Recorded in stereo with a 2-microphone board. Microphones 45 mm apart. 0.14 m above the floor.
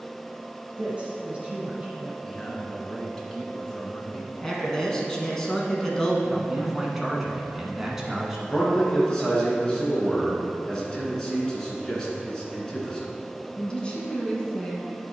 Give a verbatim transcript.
Yes, it was too much, but we had to lower it to keep her from moving. After this, she had selected the gold from in-flight charging, and that's how... Strongly emphasizing the single word has a tendency to suggest its antithesis. And did she really think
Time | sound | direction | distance
0.8 | a woman speaking | 20° right (ahead or behind) | 1.4 m
2.2 | a man speaking | 10° left (ahead or behind) | 1.2 m
4.4 | a man speaking | 10° left (ahead or behind) | 1.1 m
6.2 | a man speaking | 10° right (ahead or behind) | 1.1 m
8.5 | a man speaking | 15° left (ahead or behind) | 2 m
13.6 | a woman speaking | 20° left (ahead or behind) | 1.3 m